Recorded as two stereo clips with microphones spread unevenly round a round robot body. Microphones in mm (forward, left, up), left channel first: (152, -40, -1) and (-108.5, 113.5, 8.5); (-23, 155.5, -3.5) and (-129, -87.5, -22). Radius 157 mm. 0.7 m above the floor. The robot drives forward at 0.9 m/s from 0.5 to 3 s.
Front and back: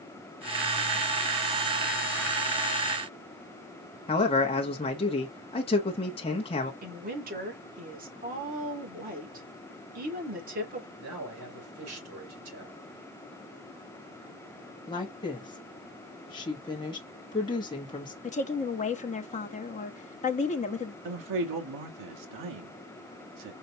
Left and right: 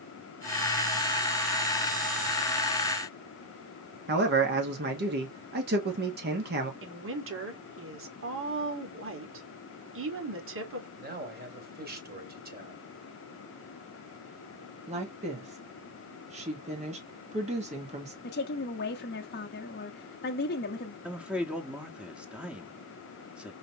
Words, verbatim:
However, as was my duty, I took with me ten camel. In winter is all white, even the tip of... Now I have a fish story to tell. Like this, she finished producing from... By taking them away from their father, or by leaving them with a... I'm afraid old Martha is dying.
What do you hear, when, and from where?
4.1 s a man speaking: 95° right, 0.9 m
6.8 s a woman speaking: 145° right, 2 m
11.0 s a man speaking: 165° right, 3.5 m
14.9 s a woman speaking: 90° right, 1.0 m
18.2 s a woman speaking: 25° left, 0.6 m
21.1 s a man speaking: 165° left, 1.1 m